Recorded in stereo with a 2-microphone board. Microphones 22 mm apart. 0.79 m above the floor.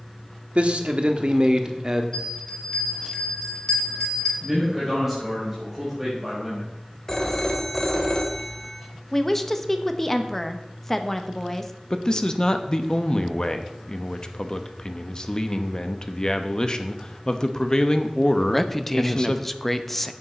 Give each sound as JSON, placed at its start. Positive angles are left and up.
{"t": 0.6, "sound": "a man speaking", "side_deg": -65, "distance_m": 1.3}
{"t": 2.1, "sound": "a bell", "side_deg": 35, "distance_m": 3.0}
{"t": 4.4, "sound": "a man speaking", "side_deg": -10, "distance_m": 5.0}
{"t": 7.1, "sound": "a phone ringing", "side_deg": 25, "distance_m": 1.4}
{"t": 9.1, "sound": "a woman speaking", "side_deg": 15, "distance_m": 0.8}
{"t": 11.9, "sound": "a man speaking", "side_deg": 35, "distance_m": 0.9}
{"t": 18.4, "sound": "a man speaking", "side_deg": 10, "distance_m": 0.6}